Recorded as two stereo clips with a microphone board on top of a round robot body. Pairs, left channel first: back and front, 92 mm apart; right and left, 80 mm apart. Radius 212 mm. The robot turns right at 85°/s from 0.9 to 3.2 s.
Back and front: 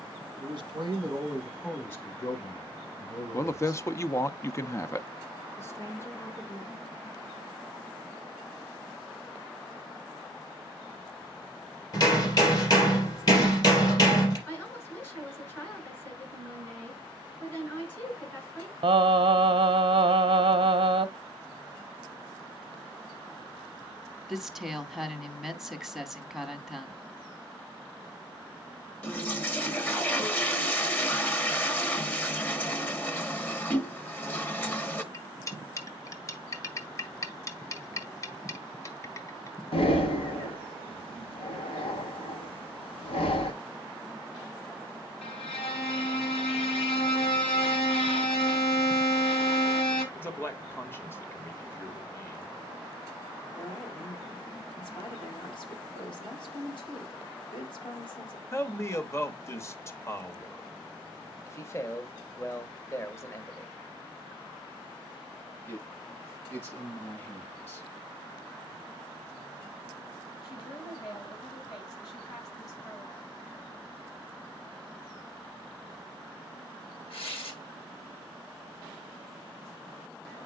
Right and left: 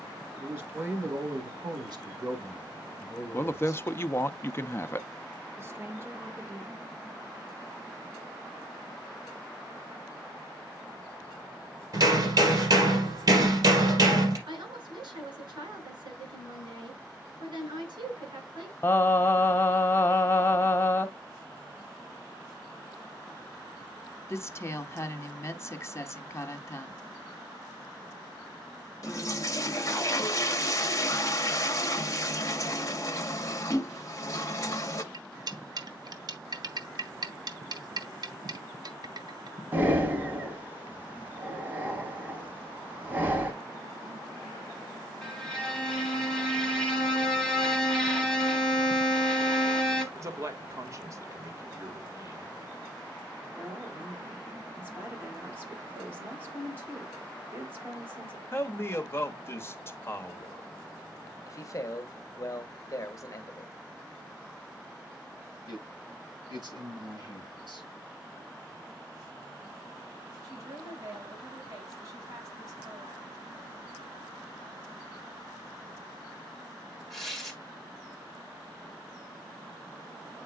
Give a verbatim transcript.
It was plain that only the ponies could go by it. No well, if that's what you want, you can have it. The stranger will be eaten. I almost wish I was a child that said with a merry neigh, for then I too could have played. Ah! Uh... This tale had an immense success in Carentan. It's a black conscience that can make you fear the rain. Well, in spite of their nondescript clothes, nice women too. Good, strong sense of... Tell me about this tower. If he failed, well, there was an end of it. It, it's in my hands. She drew her veil over her face as she passed this tower out.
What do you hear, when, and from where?
0.4 s a man speaking: 25° left, 2 m; by 3.8 s 140° right, 2 m
3.3 s a woman speaking: 135° right, 0.8 m
5.6 s a woman speaking: 135° left, 1.4 m
11.9 s hammering: 130° left, 3.5 m
14.5 s a woman speaking: 115° left, 5.5 m
18.8 s singing: 30° right, 0.7 m
24.3 s a woman speaking: 85° right, 1.4 m
29.0 s a toilet flushing: 120° right, 1.3 m
35.1 s cutlery clinking: 125° left, 1.2 m
39.7 s breathing: 160° left, 0.8 m
45.2 s a violin: 175° right, 2 m
50.1 s a man speaking: 125° left, 1.9 m
53.6 s a woman speaking: 155° left, 4 m
58.5 s a man speaking: 135° right, 1.5 m
61.5 s a man speaking: 125° right, 1.3 m
65.7 s a man speaking: 115° left, 7.5 m
70.4 s a woman speaking: 135° left, 6.5 m
77.1 s tearing paper: straight behind, 4 m